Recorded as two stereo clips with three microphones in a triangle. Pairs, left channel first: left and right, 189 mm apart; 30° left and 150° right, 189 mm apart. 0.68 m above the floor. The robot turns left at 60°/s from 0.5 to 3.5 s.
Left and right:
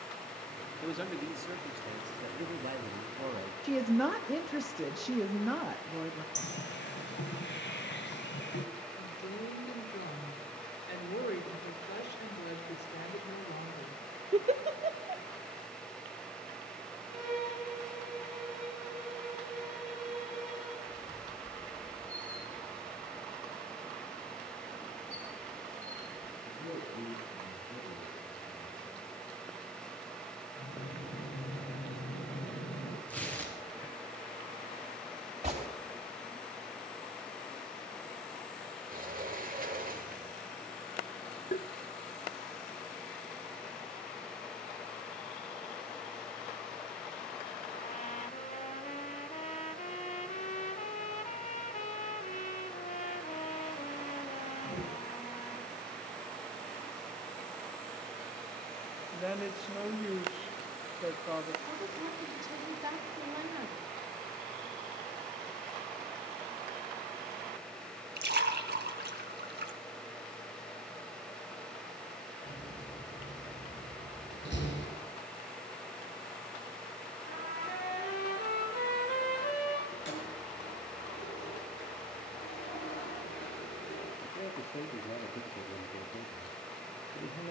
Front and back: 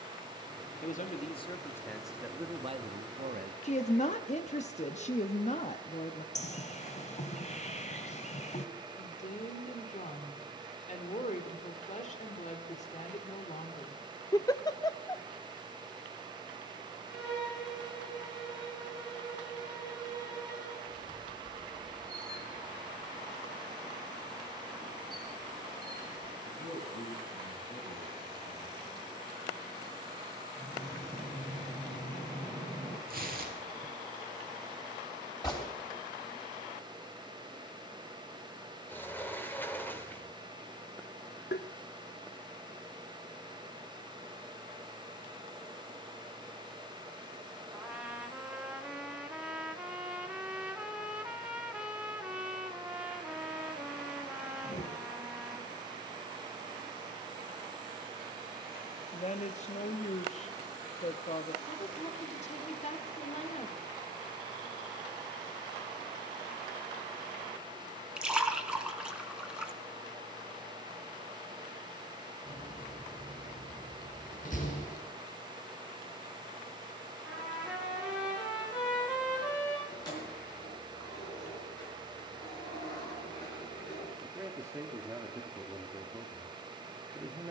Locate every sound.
0.8 s a man speaking: 15° left, 1.0 m; by 3.5 s 150° right, 1.0 m
3.6 s a woman speaking: straight ahead, 0.8 m
6.3 s a bird: 80° left, 1.1 m
9.0 s a woman speaking: 75° left, 2 m
14.3 s a giggle: 40° right, 0.5 m
17.1 s a violin: 115° left, 10 m
20.9 s a squeak: 170° left, 5.5 m
26.4 s a man speaking: 50° left, 6.5 m
30.6 s breathing: 115° left, 3 m
33.1 s tearing paper: 170° left, 3 m
35.4 s a gunshot: 40° right, 4 m
38.9 s a sliding door: 50° right, 1.4 m
41.5 s tapping: 50° left, 0.6 m
47.7 s a trumpet: 130° left, 1.4 m
54.6 s a whoosh: 80° left, 1.4 m
59.1 s a woman speaking: 5° right, 0.8 m
61.6 s a woman speaking: 20° right, 2 m
68.2 s a splash: 65° right, 1.7 m
72.5 s a door slam: 75° left, 5.5 m
77.2 s a trumpet: 125° left, 6.5 m
79.9 s keys jangling: 100° left, 6.5 m
84.2 s a man speaking: 135° left, 1.1 m